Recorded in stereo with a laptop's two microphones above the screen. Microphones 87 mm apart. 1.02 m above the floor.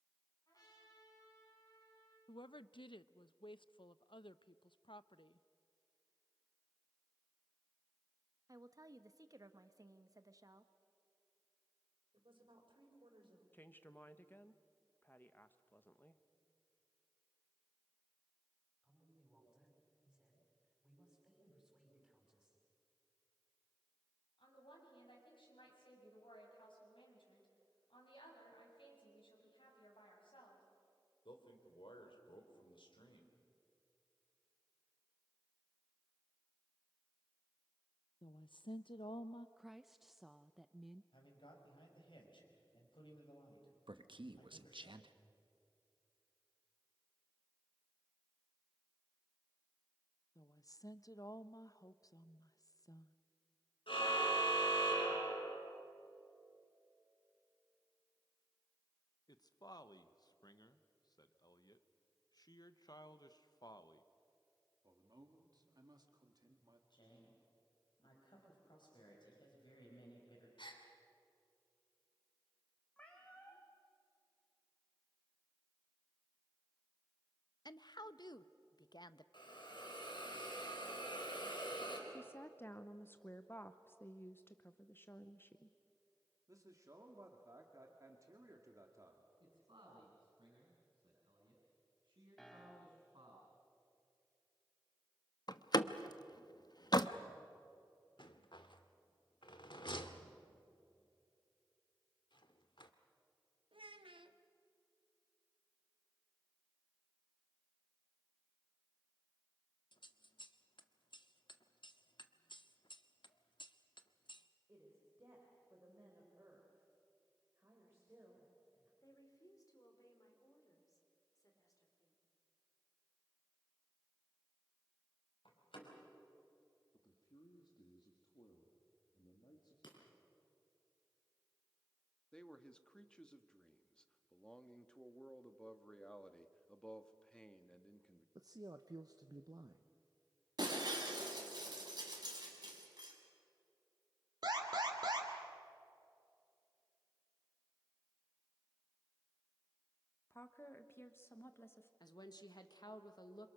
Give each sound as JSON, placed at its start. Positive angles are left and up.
{"t": 0.5, "sound": "a trumpet", "side_deg": 45, "distance_m": 10.0}
{"t": 2.3, "sound": "a woman speaking", "side_deg": 70, "distance_m": 0.5}
{"t": 8.5, "sound": "a woman speaking", "side_deg": -45, "distance_m": 0.9}
{"t": 12.1, "sound": "a woman speaking", "side_deg": -80, "distance_m": 5.0}
{"t": 13.5, "sound": "a woman speaking", "side_deg": 25, "distance_m": 1.1}
{"t": 18.8, "sound": "a man speaking", "side_deg": -10, "distance_m": 5.5}
{"t": 24.4, "sound": "a woman speaking", "side_deg": 75, "distance_m": 7.5}
{"t": 31.2, "sound": "a man speaking", "side_deg": 70, "distance_m": 3.0}
{"t": 38.2, "sound": "a woman speaking", "side_deg": 70, "distance_m": 0.5}
{"t": 39.6, "sound": "a woman speaking", "side_deg": -5, "distance_m": 0.6}
{"t": 41.1, "sound": "a man speaking", "side_deg": 70, "distance_m": 5.5}
{"t": 43.9, "sound": "a man speaking", "side_deg": -70, "distance_m": 1.1}
{"t": 50.4, "sound": "a woman speaking", "side_deg": 45, "distance_m": 0.5}
{"t": 53.9, "sound": "a car horn", "side_deg": 85, "distance_m": 7.0}
{"t": 59.3, "sound": "a man speaking", "side_deg": 50, "distance_m": 1.0}
{"t": 64.8, "sound": "a man speaking", "side_deg": -50, "distance_m": 2.0}
{"t": 66.9, "sound": "a woman speaking", "side_deg": 60, "distance_m": 5.0}
{"t": 70.6, "sound": "a gasp", "side_deg": 70, "distance_m": 2.5}
{"t": 73.0, "sound": "a cat meowing", "side_deg": 15, "distance_m": 4.5}
{"t": 77.7, "sound": "a woman speaking", "side_deg": 55, "distance_m": 0.8}
{"t": 79.3, "sound": "a hiss", "side_deg": 65, "distance_m": 4.5}
{"t": 82.1, "sound": "a woman speaking", "side_deg": 25, "distance_m": 0.7}
{"t": 86.5, "sound": "a man speaking", "side_deg": -40, "distance_m": 2.0}
{"t": 89.4, "sound": "a man speaking", "side_deg": -65, "distance_m": 7.0}
{"t": 92.4, "sound": "a piano", "side_deg": 5, "distance_m": 0.8}
{"t": 95.5, "sound": "a door slam", "side_deg": 50, "distance_m": 0.8}
{"t": 98.2, "sound": "a rattle", "side_deg": 65, "distance_m": 1.4}
{"t": 103.7, "sound": "a child speaking", "side_deg": -85, "distance_m": 1.1}
{"t": 109.9, "sound": "scissors", "side_deg": 65, "distance_m": 1.0}
{"t": 114.7, "sound": "a woman speaking", "side_deg": -30, "distance_m": 5.0}
{"t": 119.0, "sound": "a woman speaking", "side_deg": 40, "distance_m": 4.5}
{"t": 125.5, "sound": "a door slam", "side_deg": 85, "distance_m": 4.5}
{"t": 126.9, "sound": "a man speaking", "side_deg": 55, "distance_m": 2.5}
{"t": 129.8, "sound": "breaking glass", "side_deg": 65, "distance_m": 6.0}
{"t": 132.3, "sound": "a man speaking", "side_deg": 10, "distance_m": 1.3}
{"t": 138.3, "sound": "a man speaking", "side_deg": -45, "distance_m": 0.6}
{"t": 140.6, "sound": "breaking glass", "side_deg": -50, "distance_m": 5.0}
{"t": 144.4, "sound": "an alarm", "side_deg": -55, "distance_m": 2.0}
{"t": 150.3, "sound": "a woman speaking", "side_deg": 30, "distance_m": 1.1}
{"t": 152.0, "sound": "a woman speaking", "side_deg": 50, "distance_m": 1.2}